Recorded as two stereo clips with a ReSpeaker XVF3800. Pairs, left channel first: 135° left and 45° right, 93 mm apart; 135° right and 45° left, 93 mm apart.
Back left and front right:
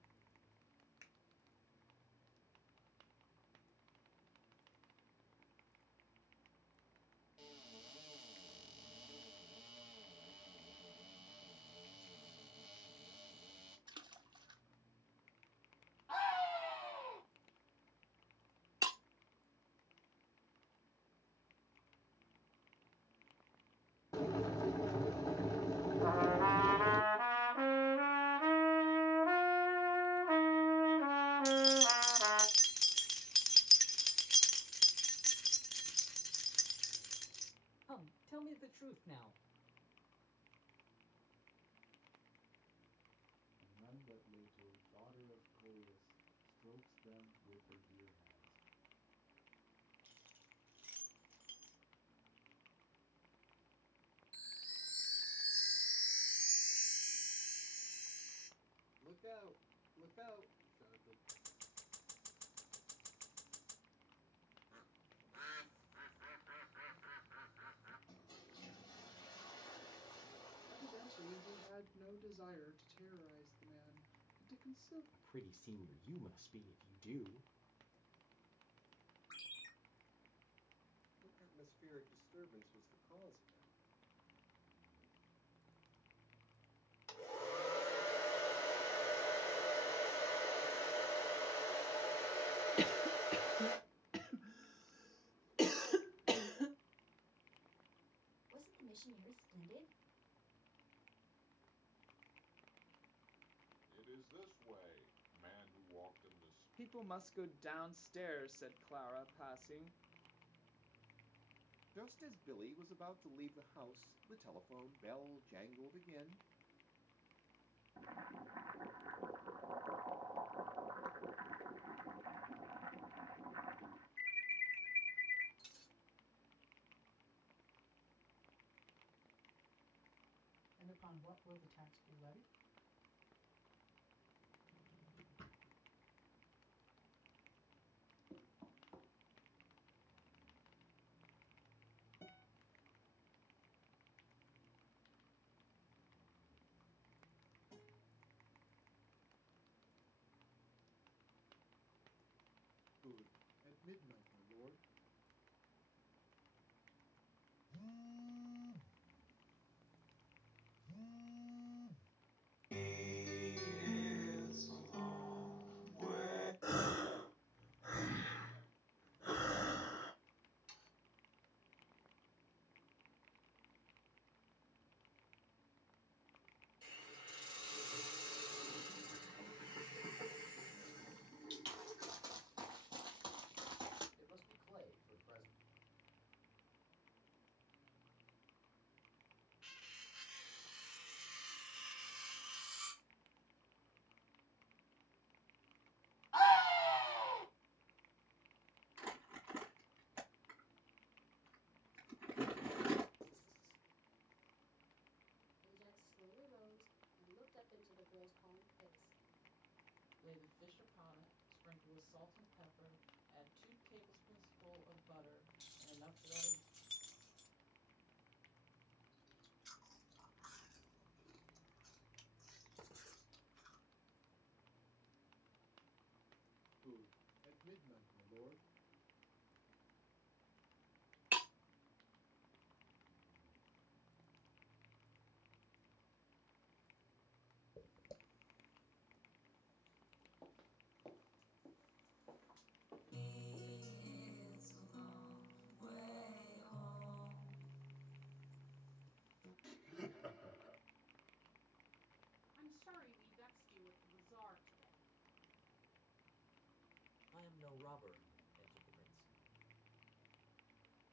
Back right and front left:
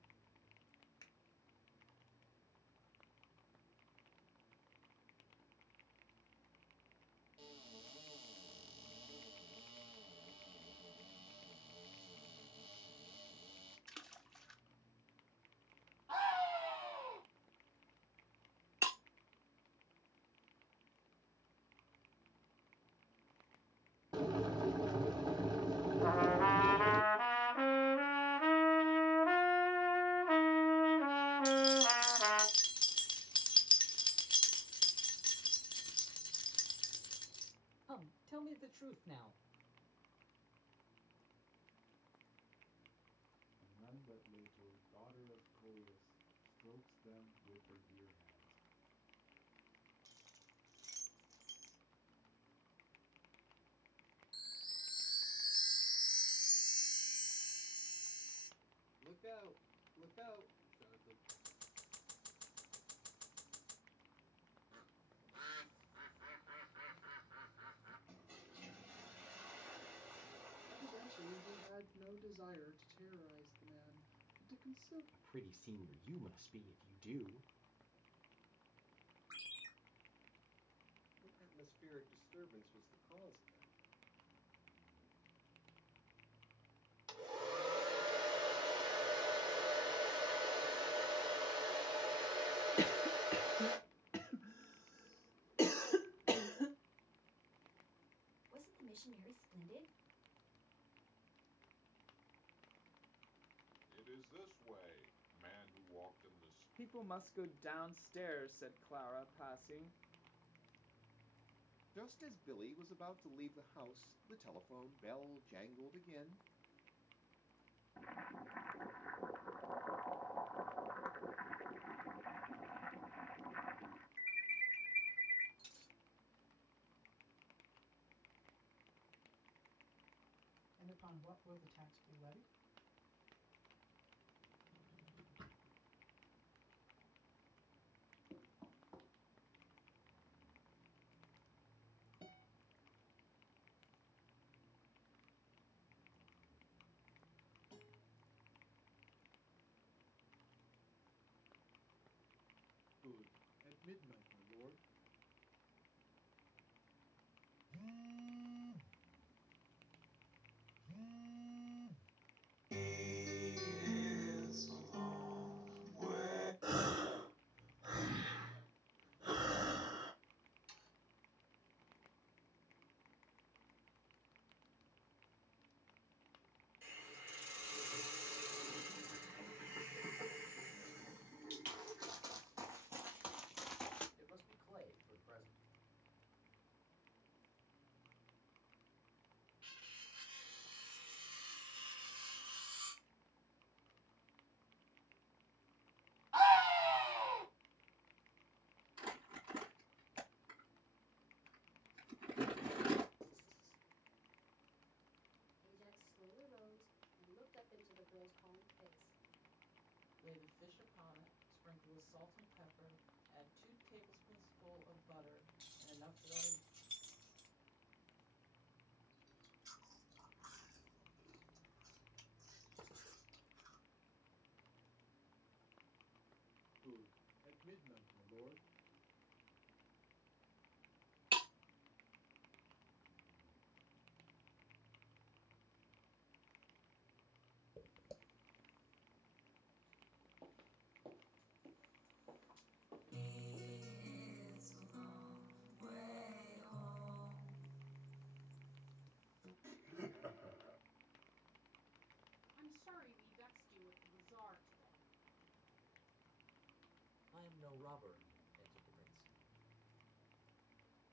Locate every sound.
1.0 s a finger snap: 95° right, 1.0 m
7.4 s a cupboard door: 35° left, 1.3 m
13.9 s a splash: 50° right, 0.5 m
16.1 s a scream: 60° left, 1.2 m
18.8 s breaking glass: 5° right, 0.7 m
24.1 s boiling: 85° left, 0.9 m
26.0 s a trumpet: 65° right, 1.3 m
31.4 s keys jangling: 140° right, 0.6 m
37.9 s a man speaking: 70° left, 1.8 m
43.6 s a man speaking: 60° right, 1.4 m
50.0 s keys jangling: 15° left, 0.6 m
54.3 s a chime: 150° right, 0.8 m
59.0 s a man speaking: 80° right, 1.0 m
61.3 s scissors: 15° left, 3.5 m
64.7 s a bird: 20° left, 1.1 m
68.1 s a toilet flushing: 110° left, 1.0 m
70.7 s a woman speaking: 50° left, 1.4 m
75.1 s a woman speaking: 110° left, 0.8 m
79.3 s a ringtone: 90° left, 2 m
81.2 s a man speaking: 20° right, 1.4 m
87.1 s a hair dryer: 75° left, 1.4 m
92.8 s a cough: 145° right, 0.6 m
98.5 s a woman speaking: 20° right, 2.5 m
103.9 s a man speaking: 45° right, 1.3 m
106.8 s a woman speaking: 155° right, 0.6 m
112.0 s a man speaking: 80° right, 0.6 m
118.0 s boiling: 60° right, 0.6 m
124.2 s an alarm: 85° left, 1.2 m
125.6 s a dropped coin: 40° left, 2.5 m
130.8 s a man speaking: 20° left, 3.5 m
134.7 s a drawer: 80° left, 1.9 m
138.3 s knocking: 25° right, 0.8 m
142.2 s a guitar: 75° left, 0.8 m
147.7 s a guitar: 20° left, 3 m
153.0 s a man speaking: 15° right, 1.0 m
157.7 s a phone buzzing: 120° left, 0.8 m
162.7 s a guitar: 70° left, 1.0 m
166.6 s a gasp: 80° left, 1.2 m
170.7 s sawing: 35° left, 3.5 m
176.8 s a hiss: 20° right, 2 m
181.7 s running footsteps: 10° left, 1.6 m; by 184.1 s 65° right, 0.9 m
184.2 s a man speaking: 20° right, 3 m
189.6 s cutlery clinking: 40° left, 1.0 m
196.3 s a scream: 85° left, 2.5 m
199.0 s crumpling: 25° left, 3 m
203.2 s writing: 5° left, 2.5 m
205.6 s a woman speaking: 25° right, 2.5 m
210.2 s a woman speaking: 15° right, 2.5 m
215.6 s keys jangling: 45° left, 2 m
219.1 s chewing: 45° left, 1.3 m
222.8 s writing: 15° left, 3 m
226.8 s a man speaking: 20° right, 2 m
231.3 s breaking glass: 25° left, 0.8 m
237.8 s footsteps: 160° left, 0.7 m; by 244.1 s 35° left, 3.5 m
243.1 s a guitar: 95° left, 1.1 m
249.6 s laughter: 35° left, 1.1 m
252.6 s a woman speaking: 25° left, 1.6 m
257.3 s a man speaking: 75° left, 1.5 m